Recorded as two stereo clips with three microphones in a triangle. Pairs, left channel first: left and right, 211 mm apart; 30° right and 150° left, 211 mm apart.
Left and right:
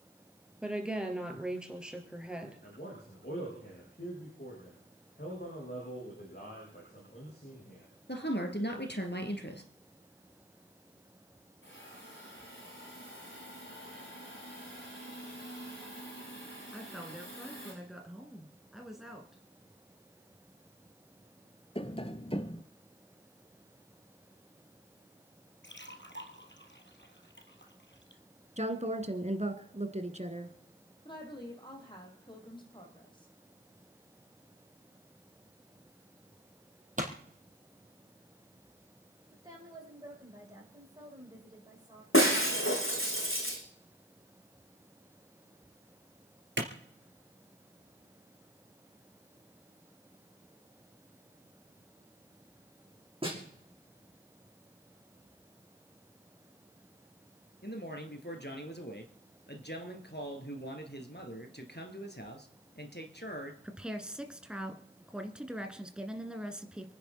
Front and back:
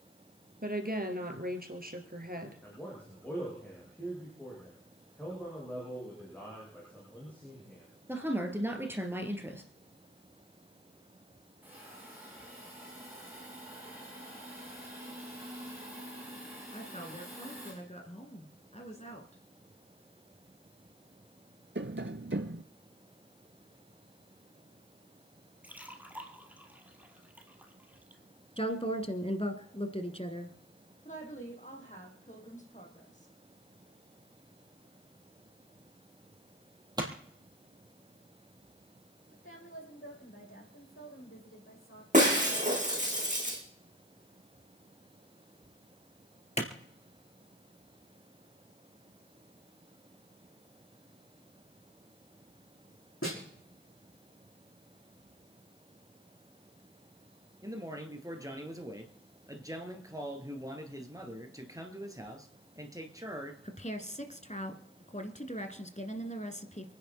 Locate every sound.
0.6 s a woman speaking: 175° right, 3 m
2.6 s a man speaking: 50° left, 7 m
8.1 s a woman speaking: 75° left, 2.5 m
11.6 s a hiss: 70° left, 10 m
16.7 s a woman speaking: straight ahead, 1.8 m
21.8 s tapping: 145° left, 0.7 m
25.6 s a splash: 70° left, 1.9 m
28.6 s a woman speaking: 70° right, 1.6 m
31.1 s a woman speaking: 25° left, 5 m
37.0 s a pop: 140° right, 3.5 m
39.3 s a woman speaking: 20° right, 6.5 m
42.1 s breaking glass: 95° left, 4.5 m
46.6 s a clap: 85° right, 2.5 m
53.2 s a snare drum: 25° right, 6 m
57.6 s a man speaking: 80° left, 2.5 m
63.6 s a woman speaking: 5° right, 1.7 m